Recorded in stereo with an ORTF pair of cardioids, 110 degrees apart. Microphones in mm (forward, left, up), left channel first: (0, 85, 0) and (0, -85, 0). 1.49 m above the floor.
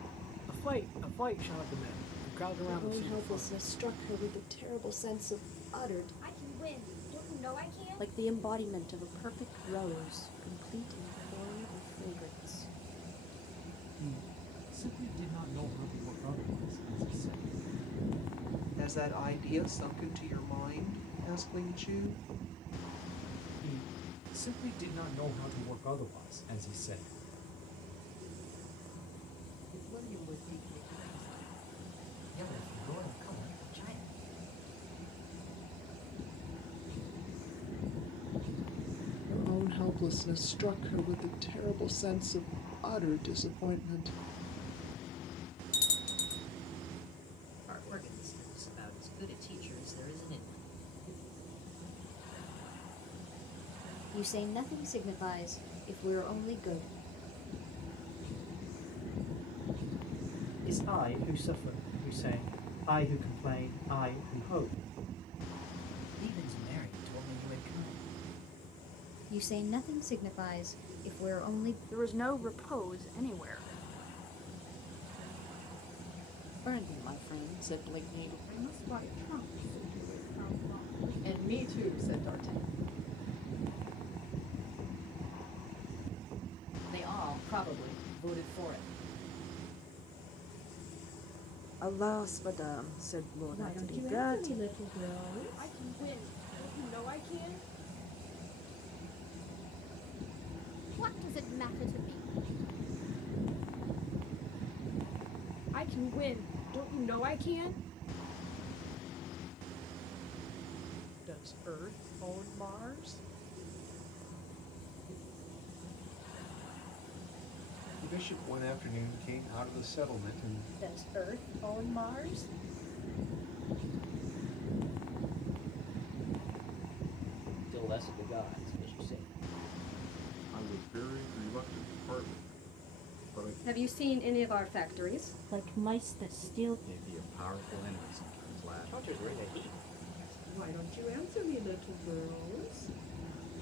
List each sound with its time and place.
0.5 s a man speaking: 10° left, 0.7 m
2.7 s a woman speaking: 35° left, 1.2 m
6.2 s a woman speaking: 65° left, 1.8 m
8.0 s a woman speaking: 20° left, 0.6 m
14.0 s a man speaking: 30° right, 0.6 m
18.8 s a woman speaking: 65° left, 1.5 m
23.6 s a man speaking: 50° left, 2 m
29.9 s a woman speaking: 55° left, 2.5 m
32.3 s a man speaking: 45° left, 3 m
39.3 s a woman speaking: 30° left, 0.8 m
45.7 s a bell: 55° left, 1.5 m
47.7 s a man speaking: 55° left, 2.5 m
54.1 s a woman speaking: 40° left, 1.3 m
60.7 s a man speaking: 50° left, 2 m
66.2 s a man speaking: 65° left, 1.8 m
69.3 s a woman speaking: 70° left, 0.9 m
71.9 s a woman speaking: straight ahead, 0.6 m
76.7 s a woman speaking: 30° left, 0.8 m
78.5 s a woman speaking: 55° left, 1.1 m
81.2 s a woman speaking: 35° left, 3 m
86.9 s a man speaking: 20° left, 1.9 m
91.8 s a woman speaking: 15° left, 0.5 m
93.5 s a woman speaking: 10° left, 1.8 m
95.6 s a woman speaking: 25° left, 0.8 m
101.0 s a woman speaking: 55° left, 0.6 m
105.7 s a woman speaking: 65° left, 1.0 m
111.3 s a woman speaking: straight ahead, 0.7 m
118.0 s a man speaking: 55° left, 2.0 m
120.8 s a woman speaking: 40° left, 3 m
127.7 s a man speaking: 50° left, 1.7 m
130.5 s a man speaking: 15° left, 1.9 m
133.7 s a woman speaking: 55° left, 1.2 m
135.5 s a woman speaking: 30° right, 0.6 m
136.9 s a man speaking: 15° left, 1.8 m
138.8 s a man speaking: 30° left, 1.2 m
140.5 s a woman speaking: 50° left, 3 m